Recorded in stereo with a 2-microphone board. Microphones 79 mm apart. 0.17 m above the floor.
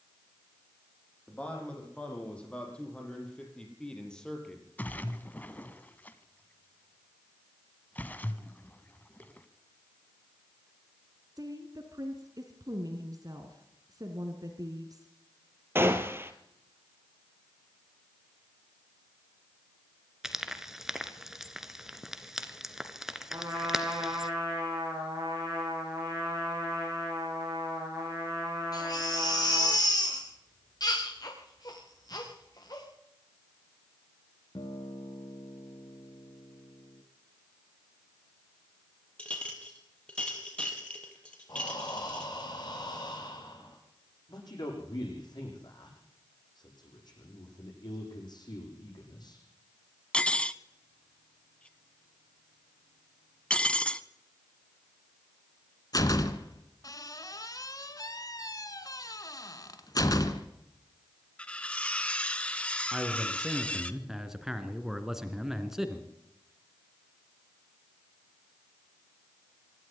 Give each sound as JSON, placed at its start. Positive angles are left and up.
{"t": 1.3, "sound": "a man speaking", "side_deg": 15, "distance_m": 9.0}
{"t": 4.8, "sound": "a splash", "side_deg": 20, "distance_m": 1.4}
{"t": 11.4, "sound": "a woman speaking", "side_deg": -50, "distance_m": 2.5}
{"t": 15.8, "sound": "a gunshot", "side_deg": -30, "distance_m": 1.8}
{"t": 20.2, "sound": "frying", "side_deg": -5, "distance_m": 1.4}
{"t": 23.3, "sound": "a trumpet", "side_deg": -35, "distance_m": 9.0}
{"t": 28.7, "sound": "a baby crying", "side_deg": 50, "distance_m": 6.0}
{"t": 34.5, "sound": "a guitar", "side_deg": 65, "distance_m": 1.8}
{"t": 39.2, "sound": "a clink", "side_deg": 15, "distance_m": 4.0}
{"t": 41.5, "sound": "breathing", "side_deg": 60, "distance_m": 5.5}
{"t": 44.3, "sound": "a man speaking", "side_deg": 60, "distance_m": 8.5}
{"t": 50.1, "sound": "cutlery clinking", "side_deg": 10, "distance_m": 0.8}
{"t": 55.9, "sound": "a door slam", "side_deg": 45, "distance_m": 1.8}
{"t": 61.4, "sound": "cutlery clinking", "side_deg": 15, "distance_m": 0.8}
{"t": 62.9, "sound": "a man speaking", "side_deg": -5, "distance_m": 2.5}